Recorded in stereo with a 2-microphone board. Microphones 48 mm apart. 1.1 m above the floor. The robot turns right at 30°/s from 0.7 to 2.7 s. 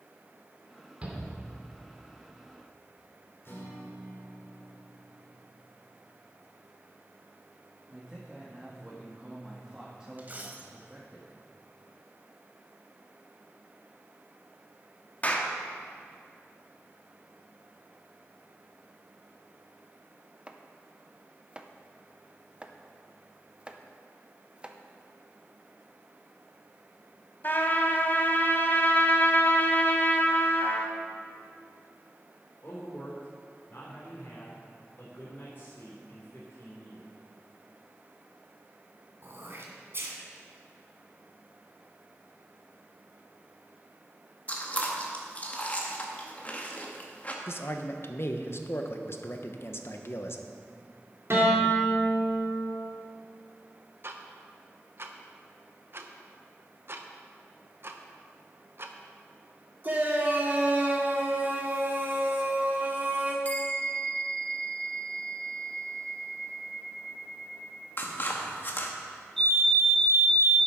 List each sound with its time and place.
1.0 s a shout: 25° right (ahead or behind), 3 m; by 1.2 s 20° right (ahead or behind), 3 m
3.5 s a guitar: 50° left (ahead or behind), 2.5 m
7.9 s a man speaking: 15° right (ahead or behind), 1.4 m
10.2 s a dropped coin: 35° right (ahead or behind), 1.3 m
15.2 s a clap: 30° left (ahead or behind), 1.2 m
20.5 s chopping: 20° right (ahead or behind), 0.7 m
27.4 s a trumpet: 40° left (ahead or behind), 1.2 m
32.6 s a man speaking: 45° left (ahead or behind), 3.5 m
39.2 s throat clearing: 50° right (ahead or behind), 2 m
44.5 s chewing: 30° left (ahead or behind), 1.4 m
47.5 s a man speaking: 50° left (ahead or behind), 1.0 m
51.3 s a guitar: 55° right (ahead or behind), 2.5 m
54.0 s ticking: 50° right (ahead or behind), 0.8 m
59.8 s a shout: 35° right (ahead or behind), 2.5 m
63.5 s a bell: 30° left (ahead or behind), 0.8 m
68.0 s scissors: 45° left (ahead or behind), 1.4 m
69.4 s a fire alarm: 5° left (ahead or behind), 4 m